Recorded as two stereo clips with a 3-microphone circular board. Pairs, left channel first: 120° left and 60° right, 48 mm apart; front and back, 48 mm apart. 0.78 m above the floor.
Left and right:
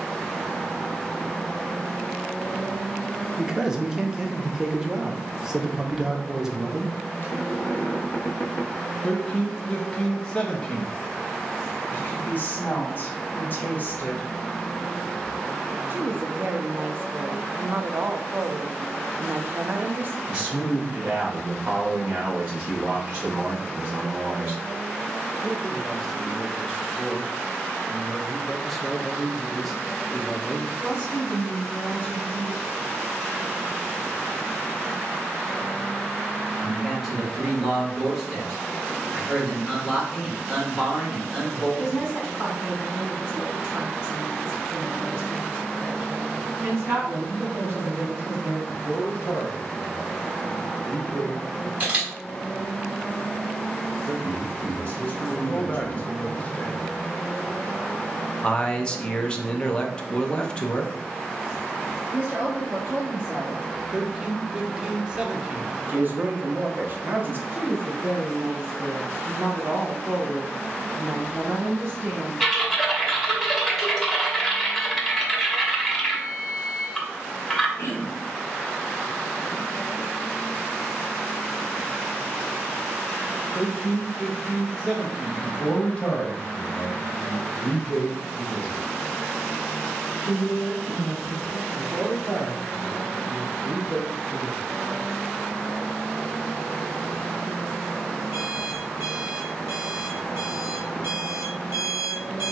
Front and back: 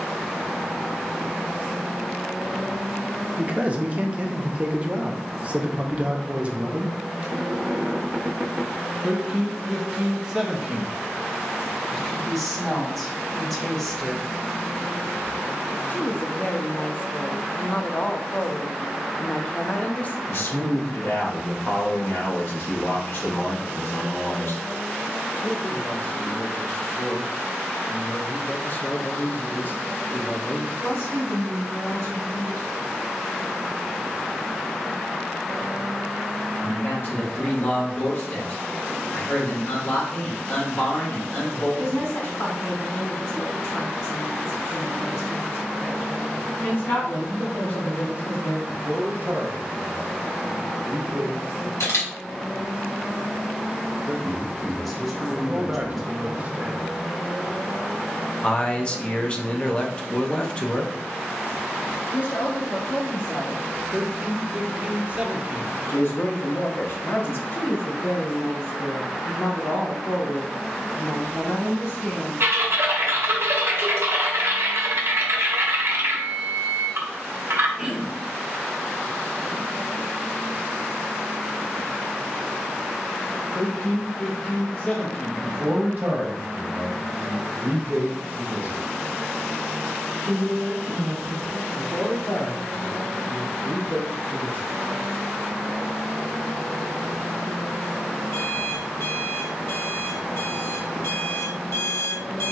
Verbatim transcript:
Because we can't get him to take a job, said the puppy dog boy's mother. thirteen, fifteen, seventeen. He smelt and tasted. He was a very nice boy, not at all forward, and I cannot understand. He smoothed it out in the following hours as he watched the market was on Mars. Nobody wants to be with us before, and when we got to start every year, we have a fussy and we want to be. We got to the three log doorsteps. I heard them unlocking and unbarring and unbolting. There's no such popular communities that we try to in Scotland, the person who did it forward party. We did. Eyes, ears, and intellect were left to her. Mister Oglethorpe told me so. thirteen, fifteen, seventeen. She was great for Milfish. Mountains. She was a very nice girl. Not at all forward. And I cannot understand. thirteen, fifteen, seventeen. Before retired, we paid before retired, we paid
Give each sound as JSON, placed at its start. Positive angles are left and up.
{"t": 3.4, "sound": "a man speaking", "azimuth_deg": -135, "distance_m": 0.6}
{"t": 7.2, "sound": "a squeak", "azimuth_deg": 140, "distance_m": 1.0}
{"t": 9.0, "sound": "a man speaking", "azimuth_deg": 130, "distance_m": 0.5}
{"t": 11.9, "sound": "a woman speaking", "azimuth_deg": 85, "distance_m": 1.1}
{"t": 15.9, "sound": "a woman speaking", "azimuth_deg": -40, "distance_m": 0.6}
{"t": 20.3, "sound": "a man speaking", "azimuth_deg": 0, "distance_m": 2.0}
{"t": 25.4, "sound": "a man speaking", "azimuth_deg": 35, "distance_m": 0.6}
{"t": 30.8, "sound": "a woman speaking", "azimuth_deg": 10, "distance_m": 2.0}
{"t": 36.6, "sound": "a man speaking", "azimuth_deg": 30, "distance_m": 1.5}
{"t": 41.8, "sound": "a woman speaking", "azimuth_deg": 5, "distance_m": 2.0}
{"t": 46.6, "sound": "a man speaking", "azimuth_deg": -35, "distance_m": 2.0}
{"t": 48.7, "sound": "a man speaking", "azimuth_deg": 140, "distance_m": 1.1}
{"t": 51.8, "sound": "a camera shutter", "azimuth_deg": 0, "distance_m": 1.3}
{"t": 54.1, "sound": "a man speaking", "azimuth_deg": 90, "distance_m": 1.3}
{"t": 55.4, "sound": "a man speaking", "azimuth_deg": 150, "distance_m": 0.6}
{"t": 58.4, "sound": "a man speaking", "azimuth_deg": 60, "distance_m": 0.6}
{"t": 62.1, "sound": "a woman speaking", "azimuth_deg": 0, "distance_m": 1.5}
{"t": 63.9, "sound": "a man speaking", "azimuth_deg": -125, "distance_m": 0.6}
{"t": 65.9, "sound": "a man speaking", "azimuth_deg": -20, "distance_m": 0.8}
{"t": 67.5, "sound": "a woman speaking", "azimuth_deg": -5, "distance_m": 1.8}
{"t": 72.4, "sound": "typing on a keyboard", "azimuth_deg": -155, "distance_m": 0.9}
{"t": 77.8, "sound": "throat clearing", "azimuth_deg": 110, "distance_m": 1.3}
{"t": 83.5, "sound": "a man speaking", "azimuth_deg": 20, "distance_m": 0.7}
{"t": 85.4, "sound": "a man speaking", "azimuth_deg": 170, "distance_m": 1.4}
{"t": 90.2, "sound": "a woman speaking", "azimuth_deg": 130, "distance_m": 1.6}
{"t": 91.8, "sound": "a man speaking", "azimuth_deg": 5, "distance_m": 1.8}
{"t": 98.3, "sound": "an alarm clock", "azimuth_deg": -20, "distance_m": 1.8}